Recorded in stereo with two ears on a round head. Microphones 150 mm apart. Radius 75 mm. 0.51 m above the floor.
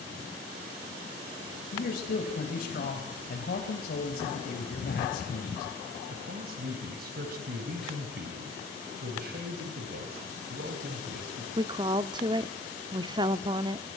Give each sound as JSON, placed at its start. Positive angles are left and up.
{"t": 1.7, "sound": "a woman speaking", "side_deg": 55, "distance_m": 3.5}
{"t": 6.1, "sound": "a man speaking", "side_deg": -60, "distance_m": 3.5}
{"t": 11.6, "sound": "a woman speaking", "side_deg": -25, "distance_m": 0.7}